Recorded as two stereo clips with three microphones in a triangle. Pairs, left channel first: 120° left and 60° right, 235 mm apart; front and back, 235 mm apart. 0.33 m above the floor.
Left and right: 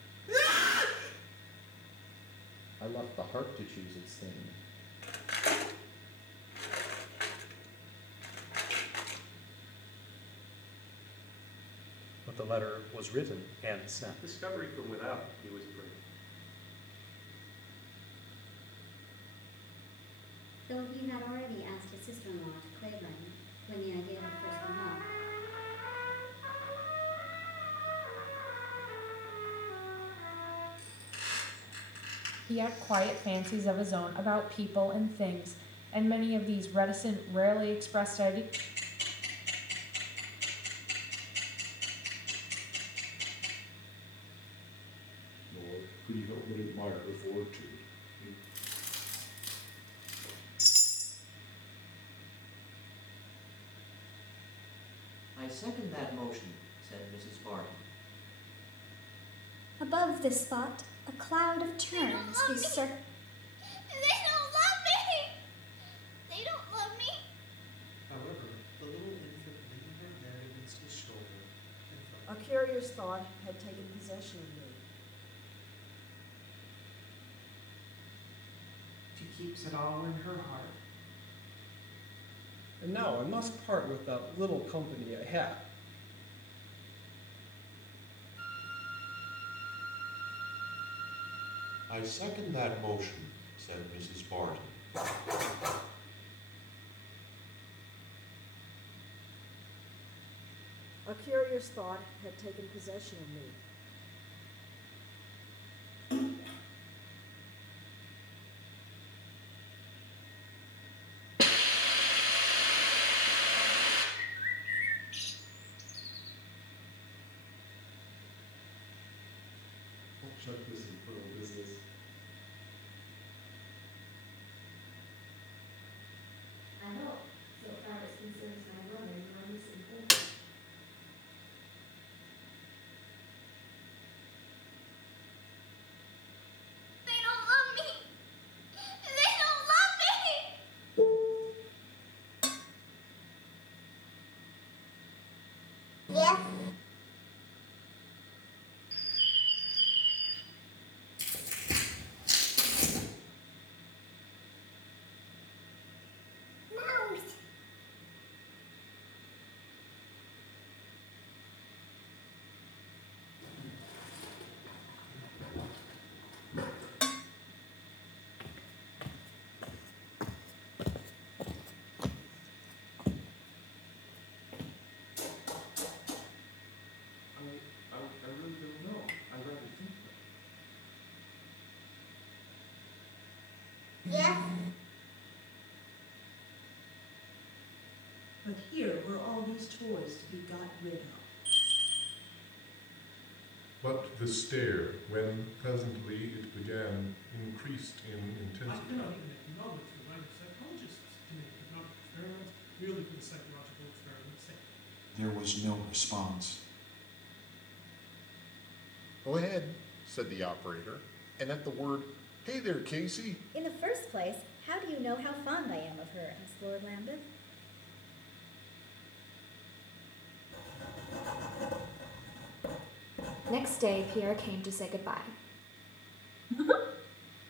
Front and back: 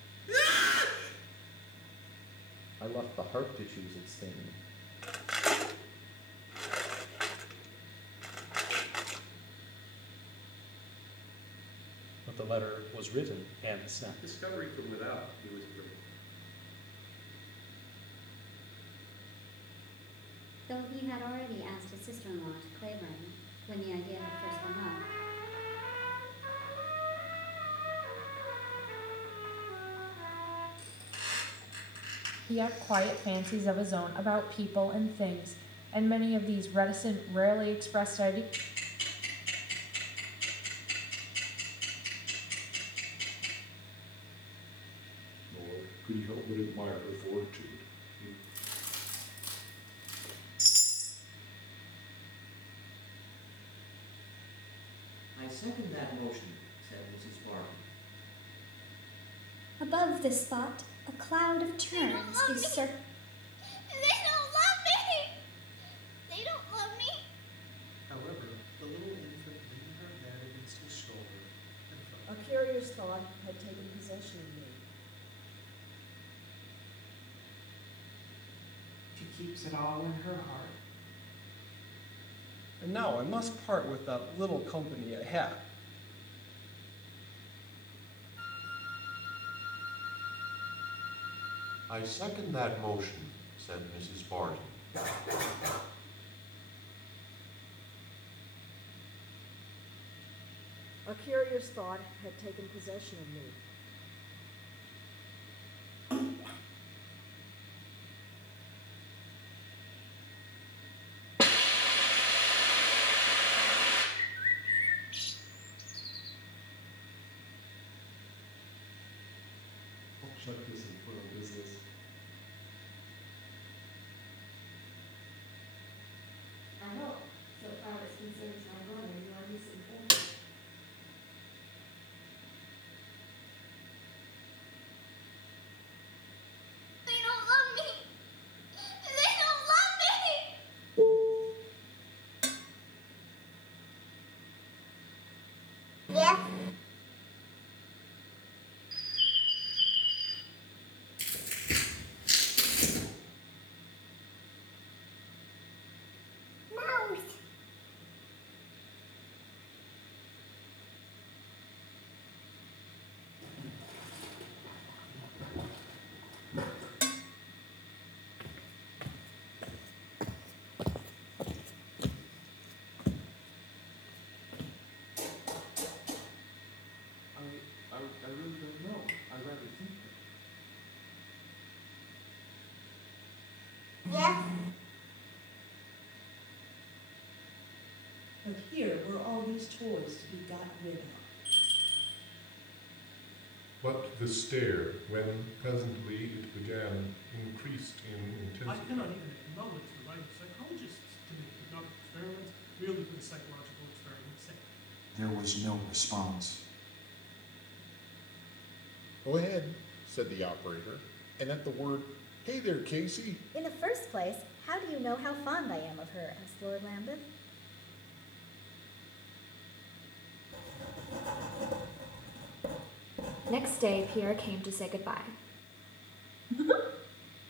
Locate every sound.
0.3 s a scream: 15° left, 4 m
2.8 s a man speaking: 75° left, 1.3 m
5.0 s cutlery clinking: 90° left, 0.8 m
8.7 s a finger snap: 30° right, 7 m
12.3 s a man speaking: 130° right, 1.2 m
14.2 s a man speaking: 25° left, 3.5 m
20.7 s a woman speaking: 90° left, 5 m
24.2 s a trumpet: 125° left, 3.5 m
30.8 s a squeak: 115° left, 6.5 m
32.5 s a woman speaking: 120° right, 1.5 m
38.5 s ticking: 25° right, 7 m
45.5 s a man speaking: 85° left, 7 m
48.4 s a crack: 70° right, 5.5 m
50.6 s a chime: 145° left, 2.5 m
55.4 s a man speaking: 25° left, 6 m
59.8 s a woman speaking: 120° right, 2 m
61.9 s crying: 30° right, 0.8 m
68.1 s a man speaking: 145° left, 3 m
72.3 s a woman speaking: 150° right, 1.6 m
79.2 s a woman speaking: 40° right, 3 m
82.8 s a man speaking: 90° right, 1.3 m
88.4 s a flute: 80° left, 1.3 m
91.9 s a man speaking: 100° right, 3 m
94.9 s a zipper: 30° left, 6.5 m
101.1 s a woman speaking: 105° right, 0.8 m
106.1 s a splash: 100° left, 2.5 m
111.4 s a hiss: 80° right, 3.5 m
114.2 s a bird: 65° left, 0.6 m
120.2 s a man speaking: 55° right, 3 m
126.8 s a woman speaking: 65° right, 7 m
130.1 s a snare drum: 150° right, 0.9 m
137.1 s crying: 70° right, 1.5 m
141.0 s a piano: 120° left, 2.5 m
142.4 s dishes clattering: 175° right, 0.8 m
146.1 s a child speaking: 105° left, 0.7 m
148.9 s a bird: 165° left, 0.8 m
151.2 s tearing paper: 10° left, 4.5 m
156.7 s a child speaking: 80° right, 2.5 m
163.4 s boiling: 125° left, 5 m
167.0 s dishes clattering: 155° right, 1.0 m
168.4 s footsteps: 150° left, 1.9 m; by 174.7 s 10° right, 2 m
175.2 s running footsteps: 125° left, 8.5 m
177.3 s a man speaking: 110° left, 7.5 m
179.1 s tapping: 125° right, 1.0 m
184.1 s a child speaking: 100° right, 1.6 m
188.4 s a woman speaking: 125° left, 8.5 m
191.4 s a bell: 65° right, 6.5 m
193.8 s a man speaking: 135° left, 4.5 m
198.7 s a man speaking: 90° left, 7.5 m
205.1 s a man speaking: 110° right, 2 m
209.2 s a man speaking: 35° left, 1.1 m
213.5 s a woman speaking: 65° right, 1.1 m
220.5 s writing: 130° left, 4 m
223.5 s a woman speaking: 110° right, 1.2 m
226.5 s a giggle: 140° right, 1.5 m